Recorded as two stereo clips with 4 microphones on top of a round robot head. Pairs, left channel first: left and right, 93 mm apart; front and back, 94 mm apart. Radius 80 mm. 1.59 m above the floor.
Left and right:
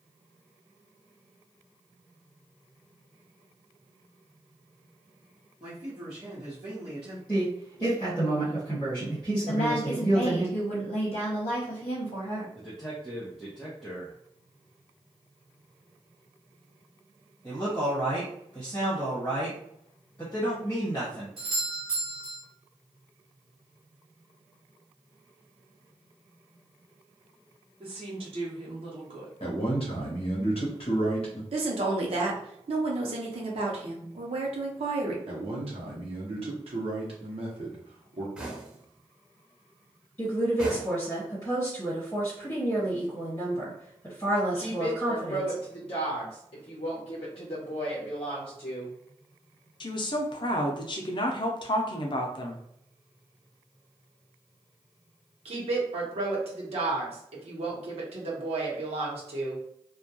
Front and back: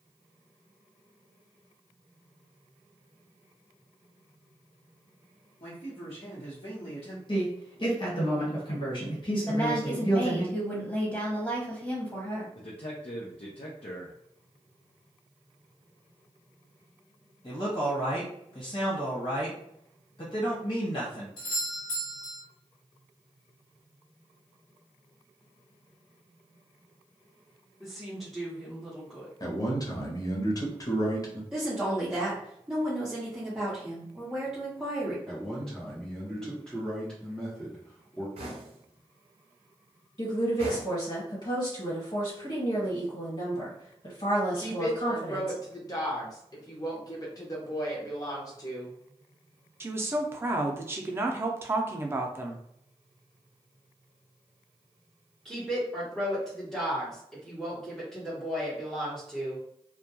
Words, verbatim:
My feverish hand has vainly attempted. See, if at the moment of conversion, a piece the of real estate yields a maid who wouldn't lay down the life of him for her. The detective detector. They look all right, they sound all right, but they don't mean nothing. This seemed to do him little good. At one time, he undertook to write. It isn't only that. No one knows anything about him, or where to inquire it. At one time, he undertook to write the method, or... Duke Ludovic Sforza opposed to it a force pretty nearly equal in number, but far less full of confidence. Keep it or throw it to the dogs, if you won't give it to the boy it belongs to. She was so proud that she could not help talking about them. Keep it or throw it to the dogs, if you won't give it to the boy it belongs to.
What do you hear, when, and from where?
5.6 s a man speaking: 45° right, 1.0 m
7.3 s a man speaking: 35° left, 1.2 m
9.5 s a woman speaking: 70° left, 0.8 m
12.6 s a man speaking: straight ahead, 0.6 m
17.4 s a man speaking: 30° left, 1.3 m
21.4 s a doorbell: 45° right, 1.4 m
27.8 s a woman speaking: 90° right, 0.8 m
29.4 s a man speaking: 50° left, 0.8 m
31.5 s a woman speaking: 95° right, 0.6 m
35.3 s a man speaking: 85° right, 0.8 m
38.4 s knocking: 170° right, 0.5 m
40.2 s a woman speaking: 30° left, 1.3 m
44.6 s a woman speaking: 50° left, 0.6 m
49.8 s a woman speaking: 120° left, 0.5 m
55.5 s a woman speaking: 85° right, 0.9 m